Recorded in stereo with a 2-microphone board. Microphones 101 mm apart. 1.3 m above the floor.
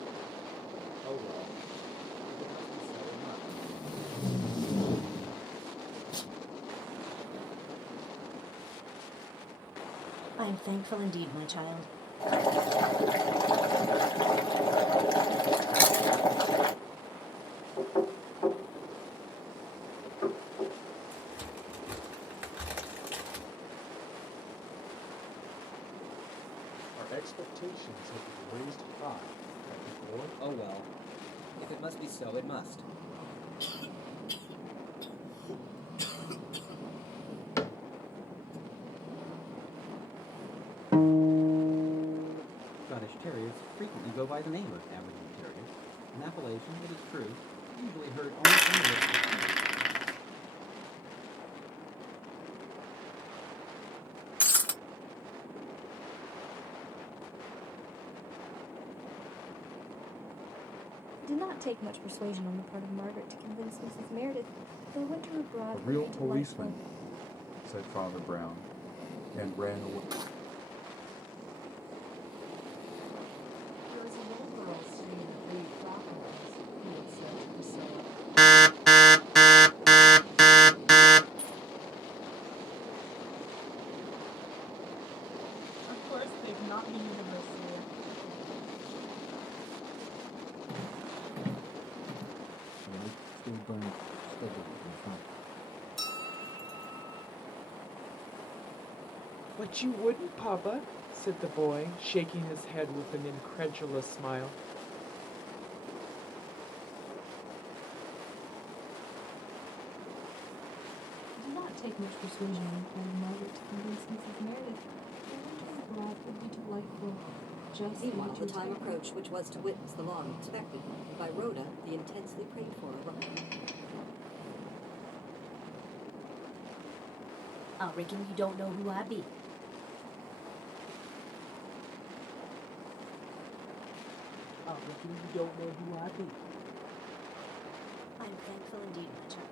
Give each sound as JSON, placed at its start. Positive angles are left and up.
{"t": 1.0, "sound": "a man speaking", "side_deg": -60, "distance_m": 0.7}
{"t": 3.5, "sound": "tape being pulled", "side_deg": 45, "distance_m": 0.6}
{"t": 10.4, "sound": "a woman speaking", "side_deg": -50, "distance_m": 0.7}
{"t": 12.2, "sound": "boiling", "side_deg": 50, "distance_m": 1.4}
{"t": 15.7, "sound": "chewing", "side_deg": 20, "distance_m": 0.7}
{"t": 17.8, "sound": "knocking", "side_deg": 60, "distance_m": 1.3}
{"t": 21.1, "sound": "a crack", "side_deg": -15, "distance_m": 1.6}
{"t": 27.0, "sound": "a man speaking", "side_deg": 45, "distance_m": 0.8}
{"t": 30.4, "sound": "a man speaking", "side_deg": 80, "distance_m": 0.7}
{"t": 33.6, "sound": "a cough", "side_deg": 40, "distance_m": 1.2}
{"t": 37.6, "sound": "a cupboard door", "side_deg": 30, "distance_m": 0.6}
{"t": 40.9, "sound": "a guitar", "side_deg": -50, "distance_m": 0.8}
{"t": 42.9, "sound": "a man speaking", "side_deg": 25, "distance_m": 0.6}
{"t": 48.4, "sound": "a rattle", "side_deg": -5, "distance_m": 0.5}
{"t": 54.4, "sound": "breaking glass", "side_deg": 20, "distance_m": 0.9}
{"t": 61.2, "sound": "a woman speaking", "side_deg": -25, "distance_m": 0.7}
{"t": 65.7, "sound": "a man speaking", "side_deg": 30, "distance_m": 0.8}
{"t": 70.1, "sound": "crushing", "side_deg": -45, "distance_m": 0.5}
{"t": 73.9, "sound": "a woman speaking", "side_deg": -85, "distance_m": 1.2}
{"t": 78.4, "sound": "an alarm", "side_deg": 5, "distance_m": 1.1}
{"t": 81.4, "sound": "keys jangling", "side_deg": 10, "distance_m": 0.6}
{"t": 85.9, "sound": "a woman speaking", "side_deg": 60, "distance_m": 1.5}
{"t": 90.7, "sound": "a rattle", "side_deg": -30, "distance_m": 1.8}
{"t": 92.9, "sound": "a man speaking", "side_deg": 60, "distance_m": 0.6}
{"t": 96.0, "sound": "a bell", "side_deg": 5, "distance_m": 1.0}
{"t": 99.6, "sound": "a woman speaking", "side_deg": 15, "distance_m": 0.6}
{"t": 111.4, "sound": "a woman speaking", "side_deg": 60, "distance_m": 1.5}
{"t": 118.0, "sound": "a woman speaking", "side_deg": -80, "distance_m": 1.0}
{"t": 123.2, "sound": "tapping", "side_deg": 20, "distance_m": 1.4}
{"t": 127.8, "sound": "a woman speaking", "side_deg": 0, "distance_m": 0.8}
{"t": 134.7, "sound": "a woman speaking", "side_deg": 80, "distance_m": 0.6}
{"t": 138.2, "sound": "a woman speaking", "side_deg": 50, "distance_m": 1.0}